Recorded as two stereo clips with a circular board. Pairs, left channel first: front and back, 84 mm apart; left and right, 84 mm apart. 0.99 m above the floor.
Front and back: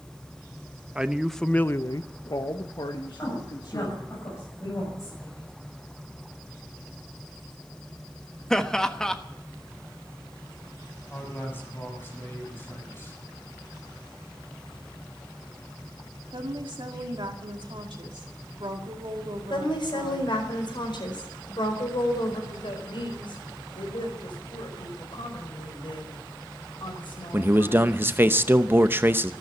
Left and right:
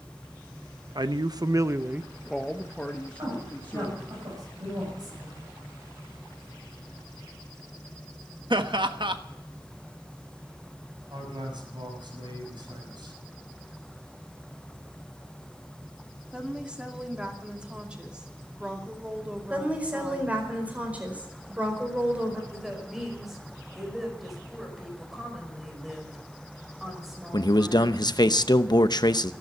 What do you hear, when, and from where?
0.9 s a man speaking: 105° right, 0.8 m; by 4.2 s 25° left, 2 m
3.2 s a woman speaking: 50° right, 6.5 m
8.5 s laughter: 85° right, 1.2 m
11.1 s a man speaking: 65° right, 6 m
16.3 s a woman speaking: 170° right, 2.5 m
19.5 s a woman speaking: 15° right, 4.5 m
22.5 s a woman speaking: 5° right, 4.5 m
27.3 s a man speaking: 115° left, 0.7 m